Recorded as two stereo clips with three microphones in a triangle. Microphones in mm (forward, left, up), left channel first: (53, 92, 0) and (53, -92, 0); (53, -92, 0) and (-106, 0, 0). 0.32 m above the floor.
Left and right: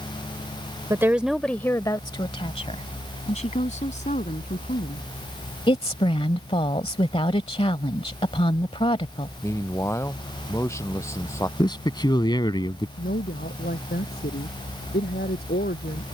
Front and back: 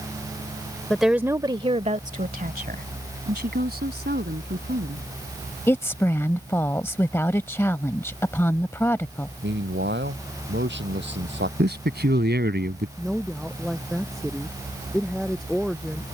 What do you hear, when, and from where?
0.9 s a woman speaking: 110° right; by 5.1 s 130° left
5.7 s a woman speaking: 40° left
9.4 s a man speaking: 165° left
11.6 s a man speaking: 155° left
13.0 s a woman speaking: 60° left